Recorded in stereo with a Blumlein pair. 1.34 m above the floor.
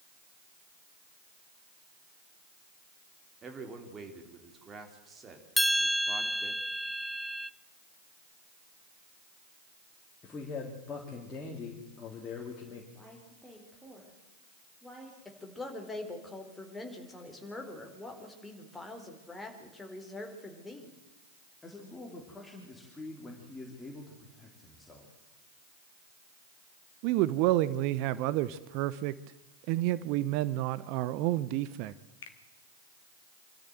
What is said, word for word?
Everyone waited with his grasp set and his body bent. If we had Buck and Dandy over there, we could make... Why did they pour? Why? If the blood of Abel called for vengeance on his murderer, what must be the vials of wrath which are reserved for thee? As a rule, the Prussian is freed when he is able to protect himself. We would willingly have others perfect, and yet we mend not our own defect.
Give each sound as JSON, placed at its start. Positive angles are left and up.
{"t": 3.4, "sound": "a man speaking", "azimuth_deg": -20, "distance_m": 3.5}
{"t": 5.6, "sound": "a bell", "azimuth_deg": 5, "distance_m": 0.5}
{"t": 10.2, "sound": "a man speaking", "azimuth_deg": 20, "distance_m": 3.5}
{"t": 12.9, "sound": "a woman speaking", "azimuth_deg": -5, "distance_m": 4.5}
{"t": 15.2, "sound": "a woman speaking", "azimuth_deg": 5, "distance_m": 4.0}
{"t": 21.6, "sound": "a man speaking", "azimuth_deg": 10, "distance_m": 3.5}
{"t": 27.0, "sound": "a man speaking", "azimuth_deg": -45, "distance_m": 0.8}
{"t": 32.2, "sound": "a finger snap", "azimuth_deg": 55, "distance_m": 1.8}